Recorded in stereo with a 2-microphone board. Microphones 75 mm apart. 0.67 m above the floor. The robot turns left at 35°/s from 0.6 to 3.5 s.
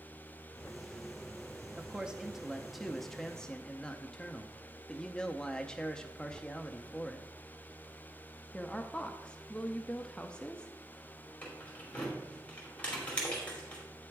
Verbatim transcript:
Of course, intellect, too, is transient and not eternal, but you know why I cherish a partiality for it. Here are blocks. Will you build houses?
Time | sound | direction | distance
1.8 | a man speaking | 15° right (ahead or behind) | 0.5 m
8.5 | a woman speaking | 15° left (ahead or behind) | 0.5 m
11.4 | keys jangling | 15° left (ahead or behind) | 2 m